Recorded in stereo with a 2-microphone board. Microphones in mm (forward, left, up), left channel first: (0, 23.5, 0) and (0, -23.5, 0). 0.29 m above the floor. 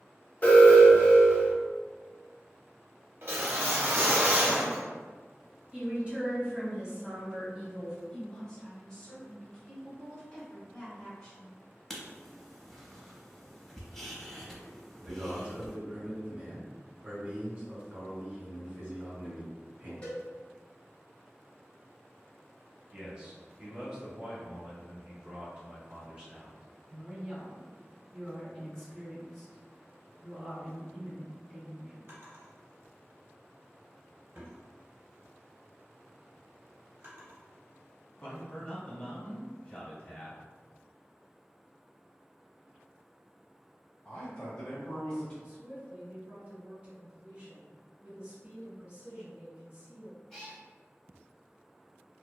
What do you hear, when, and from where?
0.4 s an alarm: 30° left (ahead or behind), 1.7 m
3.2 s a whoosh: 50° right (ahead or behind), 0.6 m
5.7 s a woman speaking: 30° right (ahead or behind), 1.7 m
8.1 s a woman speaking: 10° left (ahead or behind), 1.6 m
11.9 s writing: 5° left (ahead or behind), 0.6 m
15.0 s a man speaking: 20° right (ahead or behind), 1.6 m
20.0 s a cowbell: 20° left (ahead or behind), 1.3 m
22.9 s a man speaking: 25° right (ahead or behind), 1.0 m
26.9 s a woman speaking: 10° left (ahead or behind), 1.5 m
32.1 s a drawer: 45° right (ahead or behind), 1.4 m
38.2 s a man speaking: 25° left (ahead or behind), 1.0 m
44.0 s a man speaking: 20° left (ahead or behind), 1.1 m
45.4 s a woman speaking: 30° right (ahead or behind), 2.0 m
50.3 s a cat meowing: 5° left (ahead or behind), 1.1 m